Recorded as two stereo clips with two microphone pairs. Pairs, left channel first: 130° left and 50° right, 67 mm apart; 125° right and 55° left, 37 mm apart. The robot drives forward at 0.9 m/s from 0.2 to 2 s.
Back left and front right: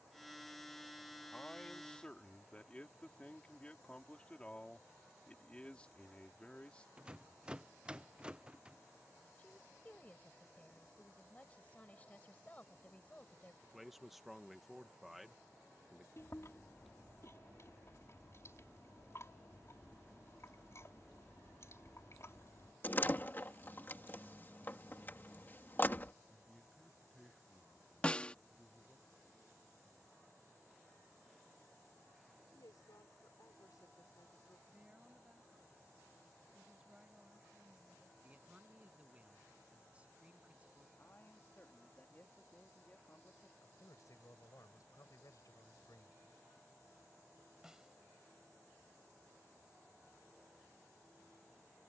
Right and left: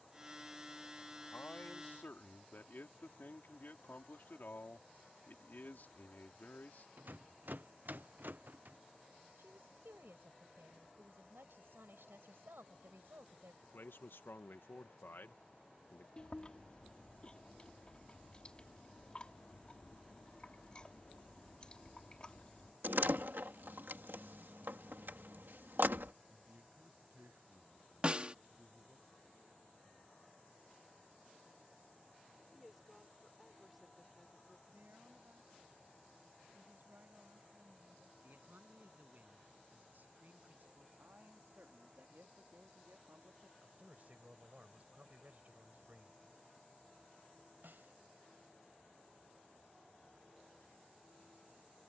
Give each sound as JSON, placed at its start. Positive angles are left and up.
{"t": 1.3, "sound": "a man speaking", "azimuth_deg": -155}
{"t": 7.0, "sound": "a rattle", "azimuth_deg": 25}
{"t": 9.4, "sound": "a woman speaking", "azimuth_deg": 65}
{"t": 13.6, "sound": "a man speaking", "azimuth_deg": -135}
{"t": 16.2, "sound": "chewing", "azimuth_deg": 170}
{"t": 22.8, "sound": "a door slam", "azimuth_deg": 75}
{"t": 26.3, "sound": "a man speaking", "azimuth_deg": 45}
{"t": 28.0, "sound": "a snare drum", "azimuth_deg": 75}
{"t": 32.5, "sound": "a woman speaking", "azimuth_deg": 145}
{"t": 34.7, "sound": "a woman speaking", "azimuth_deg": 20}
{"t": 38.2, "sound": "a man speaking", "azimuth_deg": 20}
{"t": 41.0, "sound": "a man speaking", "azimuth_deg": 75}
{"t": 43.6, "sound": "a man speaking", "azimuth_deg": 100}
{"t": 47.6, "sound": "a snare drum", "azimuth_deg": 30}